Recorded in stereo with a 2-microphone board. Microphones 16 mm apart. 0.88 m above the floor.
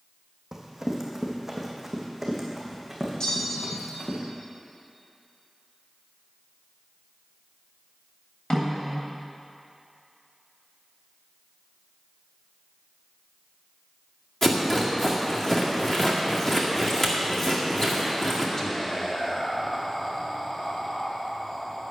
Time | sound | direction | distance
0.5 | running footsteps | 30° right (ahead or behind) | 1.9 m
3.2 | a bell | 65° left (ahead or behind) | 2.5 m
8.5 | a snare drum | 65° left (ahead or behind) | 3 m
14.4 | a rattle | 25° left (ahead or behind) | 1.9 m
18.6 | whispering | 25° left (ahead or behind) | 1.9 m